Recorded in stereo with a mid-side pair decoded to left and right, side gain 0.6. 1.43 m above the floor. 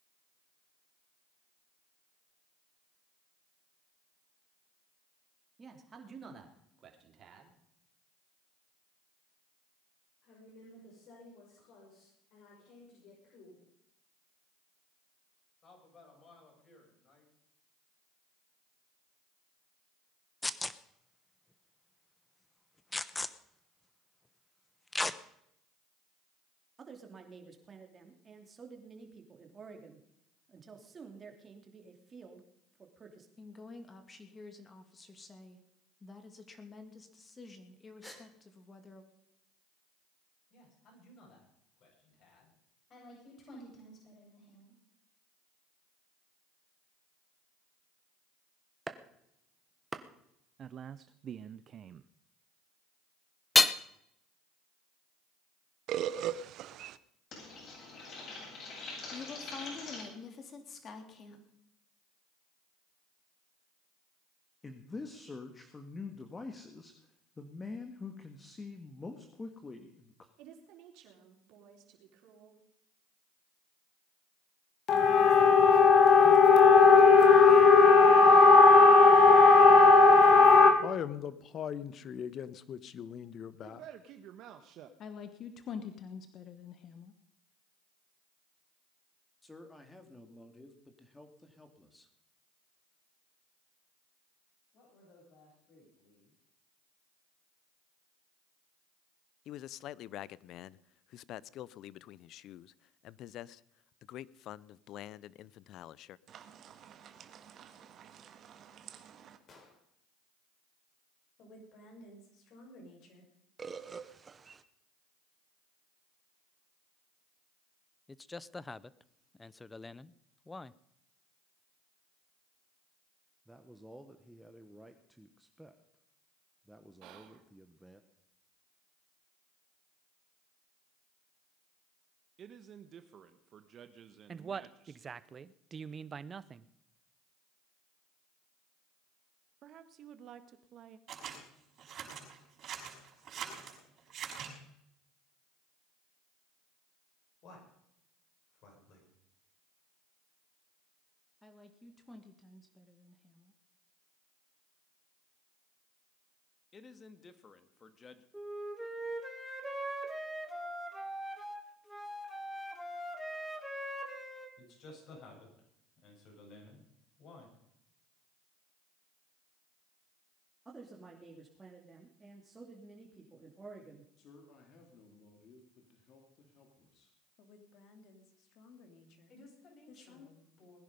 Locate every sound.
5.6 s a man speaking: 25° right, 3 m; by 7.6 s 50° right, 3.5 m
10.2 s a woman speaking: 60° left, 7 m
15.6 s a man speaking: 40° left, 7.5 m
20.4 s tearing paper: 15° left, 0.9 m
26.8 s a woman speaking: 30° right, 3 m
33.4 s a woman speaking: 25° left, 2.5 m
38.0 s a gasp: 10° left, 3.5 m
40.5 s a man speaking: 55° left, 9.5 m
42.9 s a woman speaking: 40° left, 9 m
48.9 s chopping: 15° right, 1.3 m
50.6 s a man speaking: 40° right, 0.6 m
53.5 s hammering: 15° left, 0.8 m
55.9 s a bird: 60° right, 0.7 m
57.3 s frying: 50° left, 9.5 m
59.1 s a woman speaking: 40° left, 3.5 m
64.6 s a man speaking: 25° left, 1.7 m
70.4 s a woman speaking: 70° right, 4 m
74.9 s a siren: 55° left, 2.5 m
80.8 s a man speaking: 45° left, 1.1 m
83.6 s a man speaking: 60° right, 1.1 m
85.0 s a woman speaking: 45° left, 1.3 m
89.4 s a man speaking: 10° left, 2.5 m
94.7 s a man speaking: 55° left, 8 m
99.5 s a man speaking: 60° left, 0.6 m
106.3 s frying: 50° right, 1.6 m
109.5 s an explosion: 40° left, 4.5 m
111.4 s a woman speaking: 60° left, 7 m
113.6 s a bird: 30° right, 1.0 m
118.1 s a man speaking: 15° left, 0.7 m
123.5 s a man speaking: 5° right, 1.3 m
127.0 s whispering: 65° right, 2.5 m
132.4 s a man speaking: 45° right, 1.2 m
134.3 s a man speaking: 30° right, 0.9 m
139.6 s a woman speaking: 50° right, 1.6 m
141.1 s scissors: 45° right, 6 m
147.4 s a man speaking: 60° left, 7.5 m
151.4 s a woman speaking: 10° left, 1.9 m
156.7 s a man speaking: 30° left, 1.8 m
158.3 s a flute: straight ahead, 2 m
164.6 s a man speaking: 55° left, 9 m
170.7 s a woman speaking: 20° right, 3 m
174.2 s a man speaking: 55° left, 3 m
177.4 s a woman speaking: 60° left, 3 m
179.3 s a woman speaking: 45° left, 9.5 m